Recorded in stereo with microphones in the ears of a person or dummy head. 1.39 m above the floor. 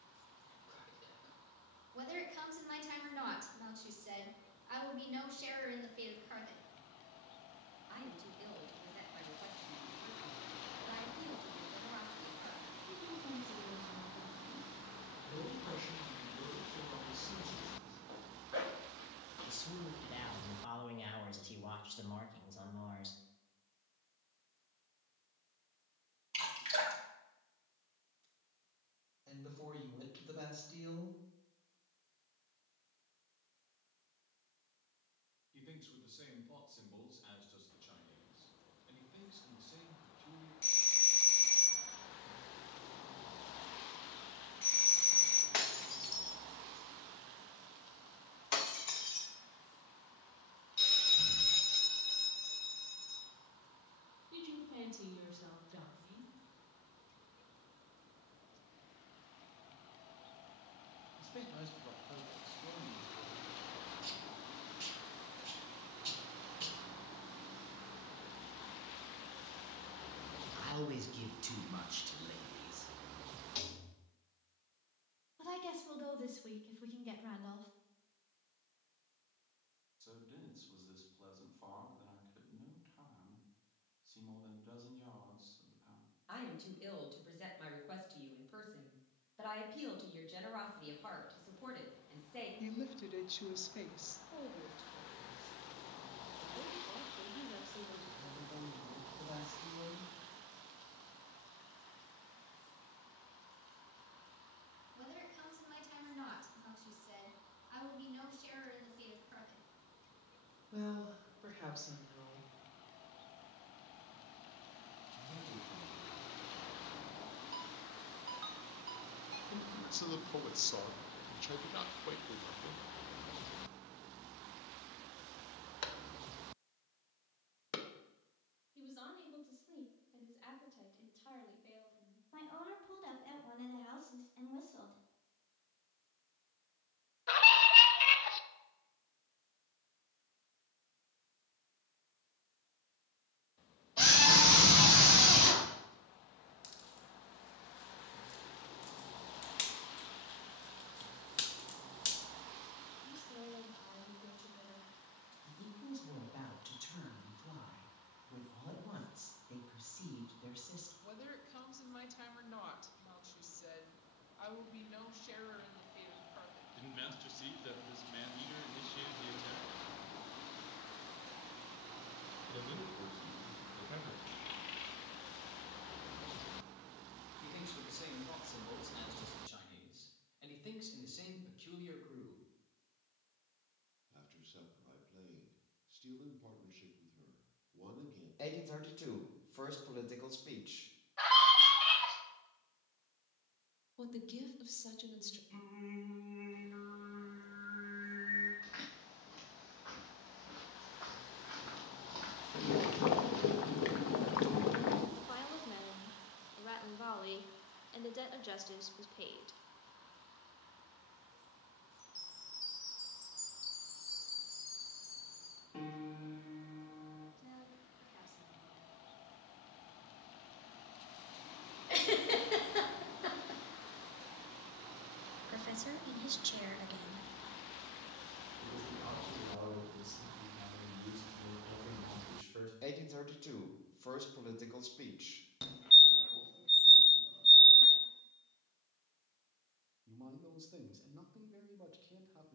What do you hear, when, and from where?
0.4 s whispering: 15° left (ahead or behind), 1.8 m
1.9 s a woman speaking: 45° right (ahead or behind), 1.4 m
7.9 s a woman speaking: 50° right (ahead or behind), 0.9 m
12.9 s a woman speaking: 35° left (ahead or behind), 1.5 m
15.2 s a man speaking: 45° left (ahead or behind), 3.5 m
18.1 s a zipper: 15° right (ahead or behind), 1.0 m
19.4 s a man speaking: 30° left (ahead or behind), 1.3 m
26.3 s dripping: 30° right (ahead or behind), 1.1 m
29.3 s a woman speaking: 25° right (ahead or behind), 2 m
35.5 s a man speaking: 5° left (ahead or behind), 2.5 m
40.6 s a doorbell: 15° left (ahead or behind), 0.5 m
45.5 s breaking glass: 45° left (ahead or behind), 0.9 m
50.8 s a bell: 25° left (ahead or behind), 0.7 m
54.3 s a woman speaking: 45° right (ahead or behind), 1.3 m
61.2 s a man speaking: 60° left (ahead or behind), 0.9 m
64.0 s tape being pulled: 60° right (ahead or behind), 1.4 m
70.5 s a man speaking: 70° right (ahead or behind), 0.9 m
73.5 s a rattle: 60° left (ahead or behind), 0.8 m
75.4 s a woman speaking: 5° left (ahead or behind), 1.2 m
80.0 s a man speaking: 15° right (ahead or behind), 2.5 m
86.3 s a woman speaking: centre (ahead or behind), 2.0 m
92.6 s a woman speaking: 60° left (ahead or behind), 0.7 m
94.3 s a woman speaking: 25° left (ahead or behind), 0.8 m
98.2 s a woman speaking: 15° left (ahead or behind), 2.5 m
105.0 s a woman speaking: 65° right (ahead or behind), 2.0 m
110.7 s a woman speaking: 15° right (ahead or behind), 1.8 m
115.1 s a man speaking: 45° left (ahead or behind), 2 m
117.5 s a ringtone: 40° right (ahead or behind), 0.6 m
119.5 s a man speaking: 80° left, 0.7 m
125.8 s a clap: 60° left (ahead or behind), 0.8 m
128.8 s a woman speaking: 10° left (ahead or behind), 2 m
132.3 s a woman speaking: 35° left (ahead or behind), 1.7 m
137.3 s a scream: 40° left (ahead or behind), 0.5 m
144.0 s a scream: 25° left (ahead or behind), 3.5 m
146.6 s a pop: 50° left (ahead or behind), 0.9 m
153.0 s a woman speaking: 5° right (ahead or behind), 1.4 m
155.4 s a woman speaking: 15° left (ahead or behind), 1.9 m
161.0 s a woman speaking: 75° left (ahead or behind), 0.9 m
166.8 s a man speaking: 50° left (ahead or behind), 1.0 m
172.5 s a man speaking: 25° right (ahead or behind), 0.6 m
174.3 s a dropped coin: 30° left (ahead or behind), 0.8 m
177.4 s a man speaking: 60° left (ahead or behind), 2 m
184.1 s a man speaking: 40° right (ahead or behind), 1.0 m
188.4 s a man speaking: 15° left (ahead or behind), 1.1 m
191.2 s a scream: 5° left (ahead or behind), 3.5 m
194.0 s a woman speaking: 70° left (ahead or behind), 1.1 m
195.5 s singing: 40° left (ahead or behind), 3 m
198.6 s footsteps: 15° left (ahead or behind), 3 m; by 203.5 s 40° right (ahead or behind), 1.9 m
202.5 s boiling: 60° left (ahead or behind), 0.6 m
205.2 s a woman speaking: 20° left (ahead or behind), 0.5 m
212.0 s a chime: 55° left (ahead or behind), 2.5 m
215.7 s a piano: 25° left (ahead or behind), 1.8 m
217.4 s a woman speaking: 15° left (ahead or behind), 2.5 m
221.9 s a giggle: 40° left (ahead or behind), 1.0 m
225.4 s a woman speaking: 55° right (ahead or behind), 0.5 m
228.6 s a man speaking: 50° right (ahead or behind), 1.4 m
232.8 s a man speaking: 15° left (ahead or behind), 0.9 m
235.6 s a fire alarm: 5° right (ahead or behind), 0.8 m
240.1 s a man speaking: 20° right (ahead or behind), 1.0 m